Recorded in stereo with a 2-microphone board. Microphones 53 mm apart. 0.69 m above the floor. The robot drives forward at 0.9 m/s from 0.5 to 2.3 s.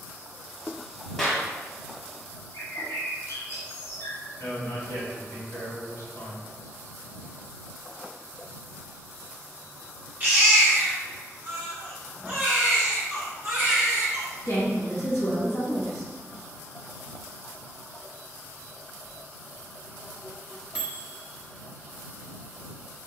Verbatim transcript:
No, not yet, to be fair, it was fun. Danny does as well as others.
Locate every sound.
1.2 s a clap: 10° left (ahead or behind), 1.3 m
2.5 s a bird: 65° left (ahead or behind), 1.2 m
4.4 s a man speaking: 60° left (ahead or behind), 1.7 m
10.2 s a baby crying: 35° right (ahead or behind), 1.7 m
14.4 s a woman speaking: 55° left (ahead or behind), 1.0 m
20.8 s a microwave: 25° right (ahead or behind), 0.9 m